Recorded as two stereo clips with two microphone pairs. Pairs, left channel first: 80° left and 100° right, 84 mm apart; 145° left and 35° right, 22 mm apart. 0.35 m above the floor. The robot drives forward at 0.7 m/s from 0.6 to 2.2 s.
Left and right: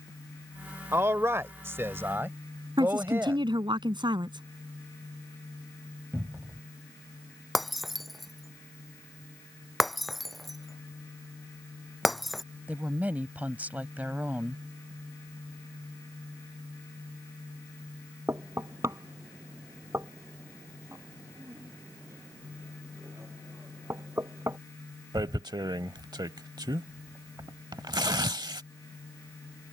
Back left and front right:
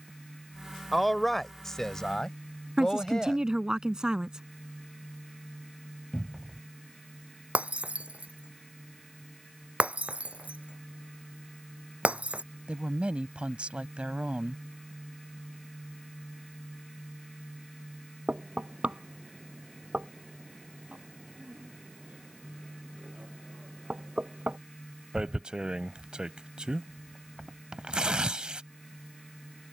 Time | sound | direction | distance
0.9 | a man speaking | 115° right | ?
2.8 | a woman speaking | 85° right | ?
6.1 | a cupboard door | 150° right | ?
7.5 | breaking glass | 15° right | ?
12.7 | a woman speaking | 35° right | ?
18.3 | knocking | 45° right | ?
25.1 | tearing paper | 70° right | ?